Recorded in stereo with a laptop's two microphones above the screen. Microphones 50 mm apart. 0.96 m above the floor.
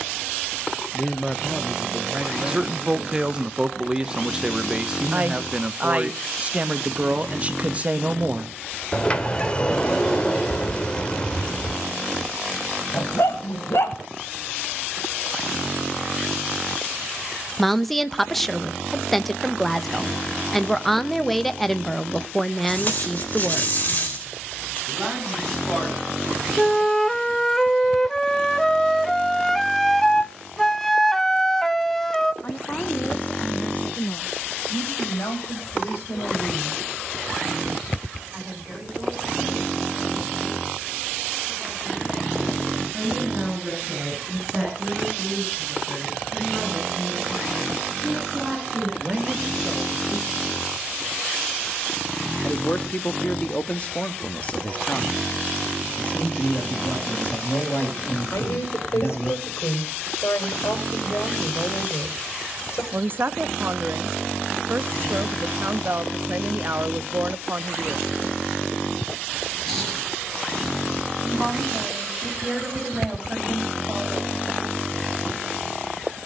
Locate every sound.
0.9 s a man speaking: 10° left (ahead or behind), 0.8 m; by 3.5 s 40° right (ahead or behind), 1.4 m
2.5 s a man speaking: 20° right (ahead or behind), 1.0 m
5.1 s a man speaking: 30° right (ahead or behind), 1.6 m
8.9 s a sliding door: 20° left (ahead or behind), 1.5 m
12.9 s a dog barking: 60° left (ahead or behind), 1.6 m
17.6 s a woman speaking: 5° left (ahead or behind), 0.7 m
22.7 s tape being pulled: 35° left (ahead or behind), 4 m
24.9 s a man speaking: 5° left (ahead or behind), 8 m
26.6 s a flute: 5° left (ahead or behind), 0.7 m
32.4 s a woman speaking: 30° left (ahead or behind), 0.9 m
34.7 s a woman speaking: 60° left (ahead or behind), 4 m
38.3 s a woman speaking: 15° right (ahead or behind), 7 m
42.9 s a woman speaking: 25° right (ahead or behind), 7.5 m
49.0 s a man speaking: 5° right (ahead or behind), 1.9 m
52.4 s a man speaking: 30° left (ahead or behind), 1.7 m
56.0 s a man speaking: 30° left (ahead or behind), 5 m
58.3 s a woman speaking: 65° left (ahead or behind), 4.5 m
62.9 s a woman speaking: 45° right (ahead or behind), 0.9 m
69.3 s chewing: 5° left (ahead or behind), 8 m
71.2 s a woman speaking: 20° right (ahead or behind), 6.5 m